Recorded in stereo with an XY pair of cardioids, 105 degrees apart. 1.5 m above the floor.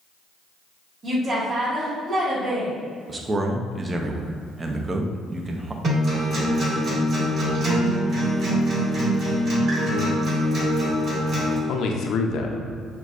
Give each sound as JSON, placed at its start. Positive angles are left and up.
{"t": 1.0, "sound": "a woman speaking", "azimuth_deg": -45, "distance_m": 1.9}
{"t": 3.1, "sound": "a man speaking", "azimuth_deg": -25, "distance_m": 0.6}
{"t": 5.8, "sound": "a guitar", "azimuth_deg": -55, "distance_m": 1.6}
{"t": 11.7, "sound": "a man speaking", "azimuth_deg": 70, "distance_m": 0.5}